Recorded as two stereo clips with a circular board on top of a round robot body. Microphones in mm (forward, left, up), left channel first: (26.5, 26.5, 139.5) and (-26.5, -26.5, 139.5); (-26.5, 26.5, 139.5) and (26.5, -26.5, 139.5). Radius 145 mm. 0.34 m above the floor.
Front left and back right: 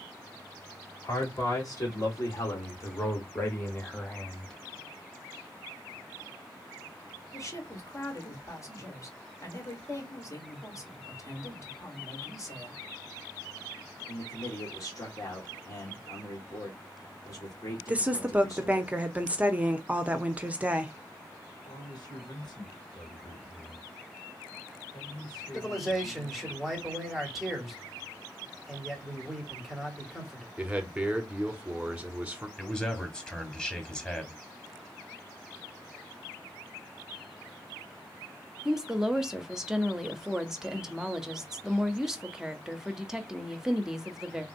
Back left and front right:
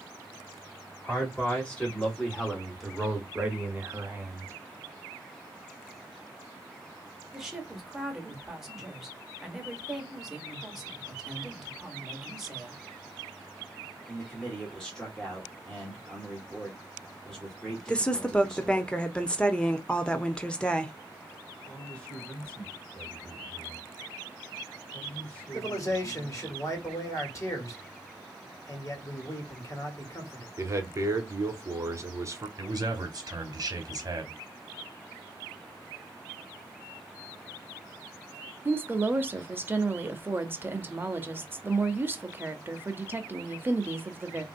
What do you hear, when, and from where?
1.0 s a man speaking: 65° left, 2.5 m; by 4.5 s 30° right, 1.5 m
7.3 s a woman speaking: 40° left, 1.6 m
14.1 s a man speaking: 55° left, 1.7 m
17.9 s a woman speaking: 170° right, 0.8 m
21.6 s a man speaking: 60° left, 2.5 m
25.5 s a man speaking: 135° left, 1.8 m
30.6 s a man speaking: 70° right, 1.1 m
32.6 s a man speaking: 35° right, 1.2 m
38.6 s a woman speaking: 60° right, 0.9 m